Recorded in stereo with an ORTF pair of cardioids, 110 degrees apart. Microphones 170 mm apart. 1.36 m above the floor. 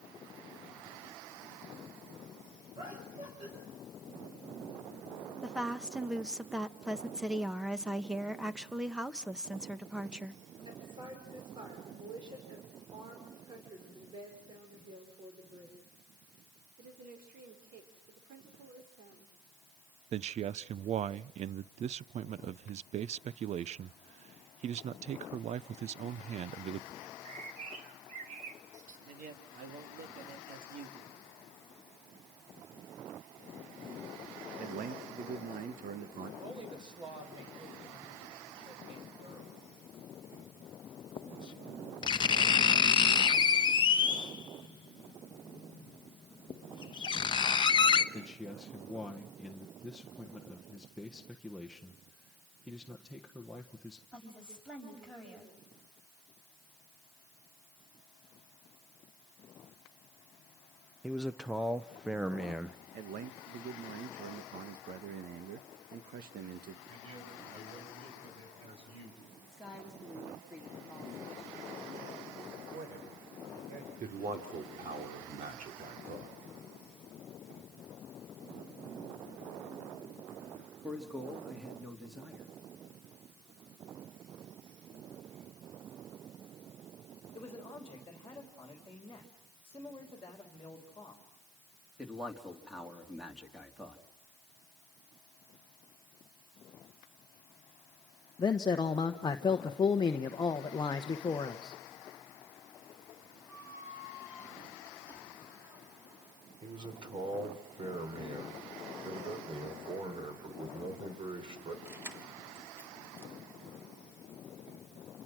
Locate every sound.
2.8 s laughter: 30° right, 7.5 m
5.4 s a woman speaking: 5° right, 1.3 m
10.7 s a woman speaking: 30° right, 5.5 m
16.8 s a woman speaking: 70° right, 4.5 m
20.1 s a man speaking: 45° right, 0.6 m
27.0 s a bird: 55° right, 2.5 m
29.1 s a man speaking: 65° right, 2.5 m
34.6 s a man speaking: 60° right, 1.6 m
36.4 s a woman speaking: 30° right, 7 m
41.2 s writing: 30° left, 1.0 m
48.1 s a man speaking: straight ahead, 1.4 m
54.1 s a woman speaking: 5° right, 7 m
61.0 s a man speaking: 5° right, 0.7 m
62.9 s a man speaking: 70° right, 1.6 m
66.9 s a man speaking: 35° right, 7.5 m
69.4 s a woman speaking: straight ahead, 3.5 m
72.6 s a man speaking: 70° right, 6 m
74.0 s a man speaking: 55° right, 4 m
80.8 s a man speaking: 5° right, 2.5 m
87.3 s a man speaking: 15° left, 3.5 m
92.0 s a man speaking: 5° right, 3 m
98.4 s a man speaking: 25° left, 1.0 m
103.5 s a squeak: 10° right, 2 m
106.6 s a man speaking: 30° right, 5 m
111.8 s keys jangling: 15° right, 2.0 m